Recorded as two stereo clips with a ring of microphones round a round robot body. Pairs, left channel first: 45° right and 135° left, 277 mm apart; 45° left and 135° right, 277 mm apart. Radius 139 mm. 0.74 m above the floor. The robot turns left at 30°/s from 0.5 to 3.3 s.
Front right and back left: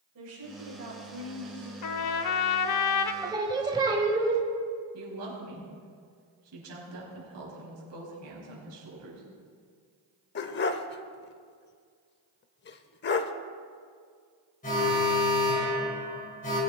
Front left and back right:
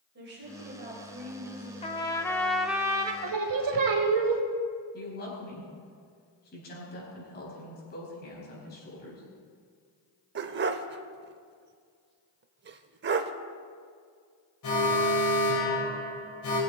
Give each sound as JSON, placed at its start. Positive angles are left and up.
{"t": 0.1, "sound": "a woman speaking", "azimuth_deg": 175, "distance_m": 4.0}
{"t": 1.8, "sound": "a trumpet", "azimuth_deg": -25, "distance_m": 0.8}
{"t": 3.2, "sound": "singing", "azimuth_deg": -150, "distance_m": 1.4}
{"t": 4.9, "sound": "a woman speaking", "azimuth_deg": 100, "distance_m": 4.5}
{"t": 10.3, "sound": "a dog barking", "azimuth_deg": -90, "distance_m": 0.6}
{"t": 14.6, "sound": "an alarm", "azimuth_deg": 20, "distance_m": 4.0}